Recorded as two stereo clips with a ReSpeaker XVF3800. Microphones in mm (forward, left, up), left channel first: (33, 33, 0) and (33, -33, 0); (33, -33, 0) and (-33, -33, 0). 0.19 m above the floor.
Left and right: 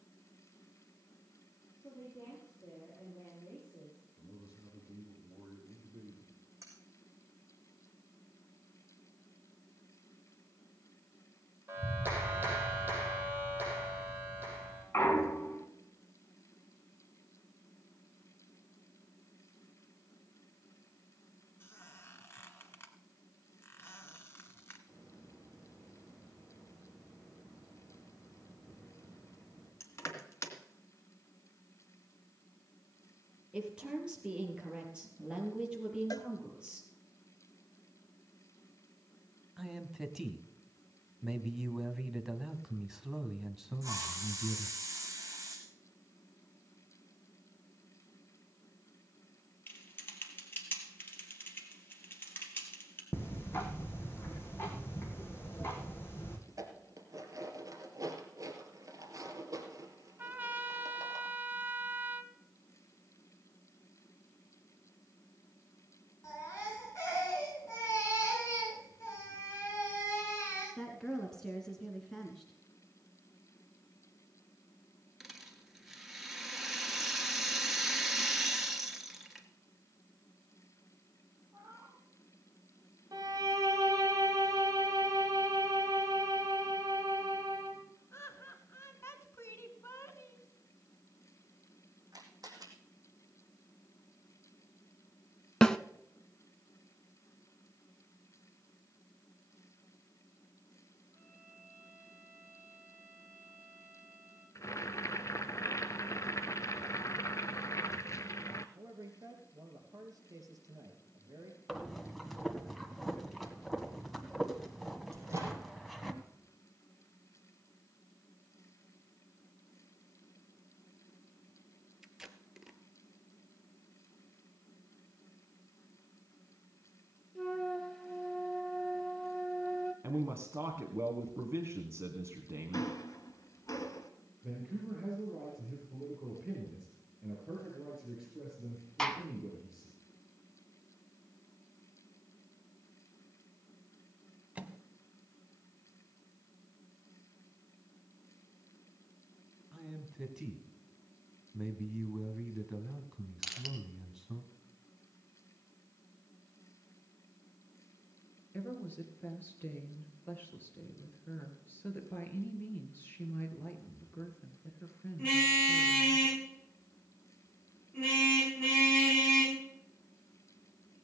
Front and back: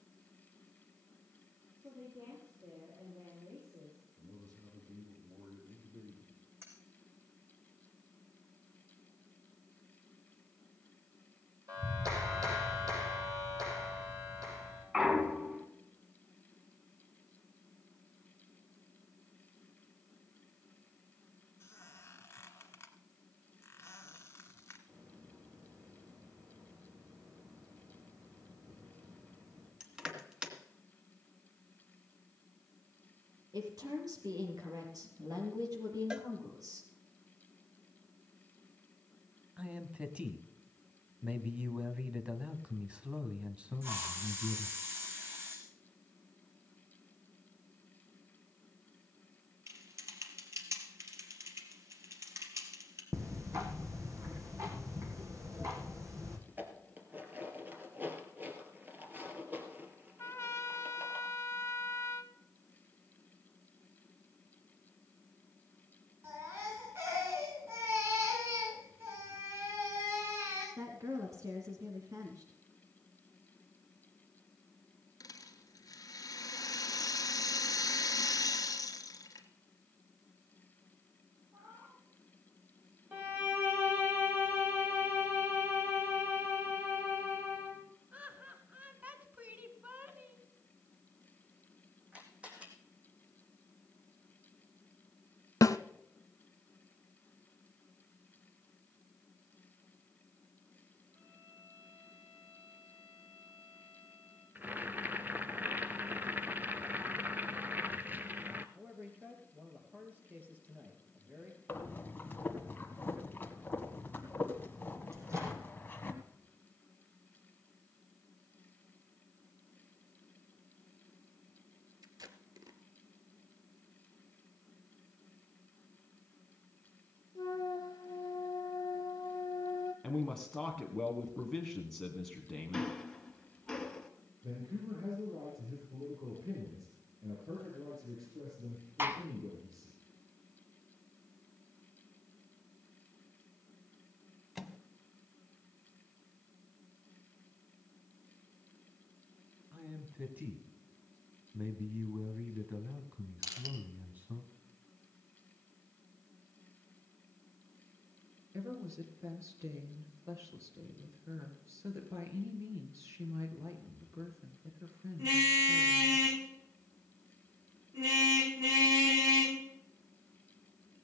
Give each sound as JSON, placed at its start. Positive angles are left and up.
{"t": 1.8, "sound": "a woman speaking", "azimuth_deg": 145, "distance_m": 6.5}
{"t": 4.2, "sound": "a man speaking", "azimuth_deg": -160, "distance_m": 6.5}
{"t": 6.6, "sound": "cutlery clinking", "azimuth_deg": -130, "distance_m": 6.5}
{"t": 11.7, "sound": "a clap", "azimuth_deg": -150, "distance_m": 7.0}
{"t": 14.9, "sound": "a clunk", "azimuth_deg": 110, "distance_m": 1.8}
{"t": 21.6, "sound": "a squeak", "azimuth_deg": 40, "distance_m": 1.8}
{"t": 24.9, "sound": "a hiss", "azimuth_deg": 180, "distance_m": 9.5}
{"t": 29.8, "sound": "crushing", "azimuth_deg": 105, "distance_m": 2.5}
{"t": 33.5, "sound": "a woman speaking", "azimuth_deg": -165, "distance_m": 4.5}
{"t": 36.1, "sound": "a cowbell", "azimuth_deg": 105, "distance_m": 0.7}
{"t": 39.6, "sound": "a man speaking", "azimuth_deg": -165, "distance_m": 1.3}
{"t": 43.8, "sound": "a hiss", "azimuth_deg": -125, "distance_m": 5.0}
{"t": 49.7, "sound": "typing on a keyboard", "azimuth_deg": 145, "distance_m": 2.5}
{"t": 53.1, "sound": "ticking", "azimuth_deg": 145, "distance_m": 3.0}
{"t": 56.5, "sound": "dishes clattering", "azimuth_deg": -120, "distance_m": 2.5}
{"t": 60.2, "sound": "a trumpet", "azimuth_deg": -35, "distance_m": 1.0}
{"t": 66.2, "sound": "a baby crying", "azimuth_deg": 130, "distance_m": 6.5}
{"t": 70.8, "sound": "a woman speaking", "azimuth_deg": 170, "distance_m": 1.8}
{"t": 75.2, "sound": "a rattle", "azimuth_deg": -5, "distance_m": 1.7}
{"t": 81.5, "sound": "a cat meowing", "azimuth_deg": -150, "distance_m": 4.5}
{"t": 83.1, "sound": "a violin", "azimuth_deg": -115, "distance_m": 4.0}
{"t": 88.1, "sound": "laughter", "azimuth_deg": 120, "distance_m": 2.0}
{"t": 92.1, "sound": "a camera shutter", "azimuth_deg": -110, "distance_m": 3.5}
{"t": 95.6, "sound": "a snare drum", "azimuth_deg": 10, "distance_m": 0.8}
{"t": 101.1, "sound": "a violin", "azimuth_deg": 175, "distance_m": 6.0}
{"t": 104.5, "sound": "boiling", "azimuth_deg": 125, "distance_m": 0.9}
{"t": 108.8, "sound": "a man speaking", "azimuth_deg": -120, "distance_m": 3.5}
{"t": 111.7, "sound": "breathing", "azimuth_deg": 5, "distance_m": 1.8}
{"t": 115.1, "sound": "a microwave", "azimuth_deg": -135, "distance_m": 5.5}
{"t": 122.0, "sound": "tape being pulled", "azimuth_deg": -175, "distance_m": 1.2}
{"t": 127.3, "sound": "a flute", "azimuth_deg": 5, "distance_m": 1.0}
{"t": 130.0, "sound": "a man speaking", "azimuth_deg": -80, "distance_m": 1.4}
{"t": 132.7, "sound": "ticking", "azimuth_deg": 80, "distance_m": 1.6}
{"t": 134.4, "sound": "a man speaking", "azimuth_deg": -170, "distance_m": 4.5}
{"t": 139.0, "sound": "a gunshot", "azimuth_deg": 160, "distance_m": 1.4}
{"t": 144.6, "sound": "a microwave", "azimuth_deg": -95, "distance_m": 0.8}
{"t": 149.7, "sound": "a man speaking", "azimuth_deg": -165, "distance_m": 1.6}
{"t": 153.4, "sound": "crushing", "azimuth_deg": 180, "distance_m": 2.5}
{"t": 158.5, "sound": "a woman speaking", "azimuth_deg": 145, "distance_m": 3.0}
{"t": 165.2, "sound": "a car horn", "azimuth_deg": 165, "distance_m": 9.0}